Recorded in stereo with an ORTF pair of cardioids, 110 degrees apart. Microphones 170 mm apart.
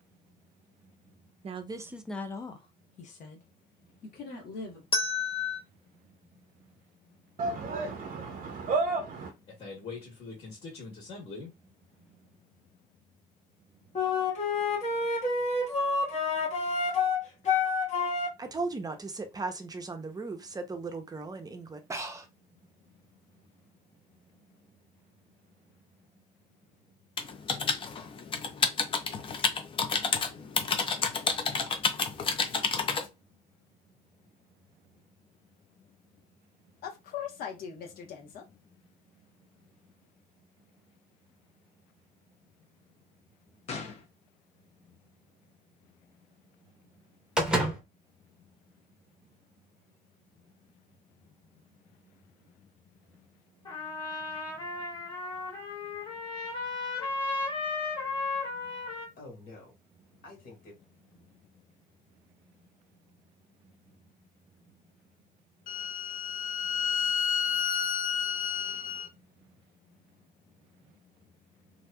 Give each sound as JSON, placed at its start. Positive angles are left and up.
{"t": 1.4, "sound": "a woman speaking", "azimuth_deg": -35, "distance_m": 0.6}
{"t": 4.9, "sound": "a bell", "azimuth_deg": 35, "distance_m": 1.0}
{"t": 7.4, "sound": "a shout", "azimuth_deg": -50, "distance_m": 0.6}
{"t": 9.5, "sound": "a man speaking", "azimuth_deg": 45, "distance_m": 1.5}
{"t": 13.9, "sound": "a flute", "azimuth_deg": 45, "distance_m": 1.3}
{"t": 18.4, "sound": "a woman speaking", "azimuth_deg": -25, "distance_m": 0.6}
{"t": 21.9, "sound": "breathing", "azimuth_deg": -15, "distance_m": 0.5}
{"t": 27.2, "sound": "typing on a keyboard", "azimuth_deg": 30, "distance_m": 0.6}
{"t": 36.8, "sound": "a woman speaking", "azimuth_deg": 65, "distance_m": 1.0}
{"t": 43.7, "sound": "a gunshot", "azimuth_deg": 40, "distance_m": 0.7}
{"t": 47.4, "sound": "a door slam", "azimuth_deg": -5, "distance_m": 0.8}
{"t": 53.6, "sound": "a trumpet", "azimuth_deg": 30, "distance_m": 0.8}
{"t": 59.2, "sound": "a man speaking", "azimuth_deg": 60, "distance_m": 1.8}
{"t": 65.7, "sound": "a violin", "azimuth_deg": 60, "distance_m": 1.1}